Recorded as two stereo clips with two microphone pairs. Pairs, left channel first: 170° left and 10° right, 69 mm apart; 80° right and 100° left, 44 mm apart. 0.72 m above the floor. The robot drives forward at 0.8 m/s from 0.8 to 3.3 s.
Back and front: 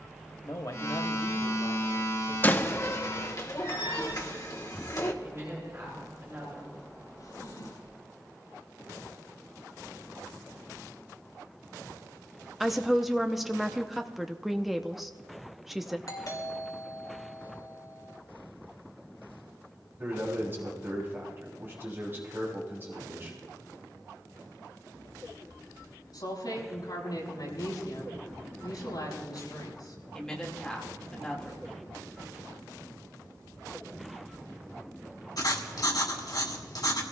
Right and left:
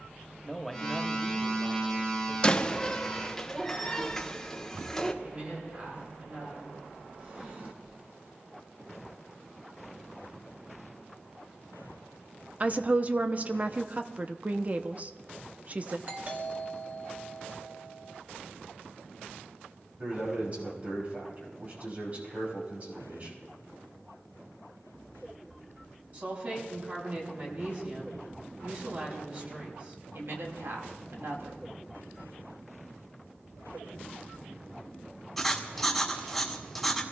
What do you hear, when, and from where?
0.4 s a man speaking: 170° right, 0.9 m; by 2.3 s 175° right, 2 m
2.4 s a door slam: 135° right, 0.7 m; by 5.1 s 160° right, 1.3 m
5.2 s a woman speaking: 40° left, 8 m
7.2 s a drawer: 140° left, 5.5 m
12.6 s a woman speaking: 70° left, 0.7 m
16.1 s a doorbell: 145° left, 3.5 m
20.0 s a man speaking: 45° left, 6 m
26.1 s a woman speaking: 145° left, 6.5 m
30.1 s a woman speaking: 90° left, 2.0 m
35.4 s writing: 170° right, 2 m